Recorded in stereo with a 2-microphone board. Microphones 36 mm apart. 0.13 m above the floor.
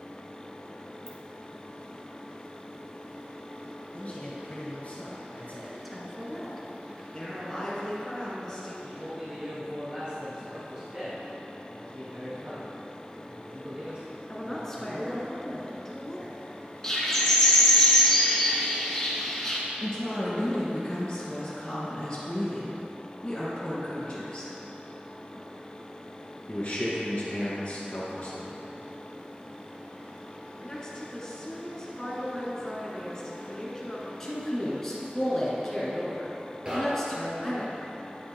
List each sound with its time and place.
1.1 s a ringtone: 15° left (ahead or behind), 1.5 m
3.9 s a man speaking: 45° left (ahead or behind), 2 m
5.7 s a woman speaking: centre (ahead or behind), 1.3 m
7.1 s a woman speaking: 10° left (ahead or behind), 1.7 m
8.8 s a man speaking: 25° right (ahead or behind), 1.6 m
14.3 s a woman speaking: 15° left (ahead or behind), 1.2 m
16.8 s a bird: 15° left (ahead or behind), 1.3 m
19.8 s a woman speaking: 20° left (ahead or behind), 2.5 m
26.5 s a man speaking: 35° left (ahead or behind), 1.7 m
30.6 s a woman speaking: 20° left (ahead or behind), 1.2 m
34.2 s a man speaking: 10° left (ahead or behind), 1.5 m
36.6 s knocking: 30° right (ahead or behind), 2 m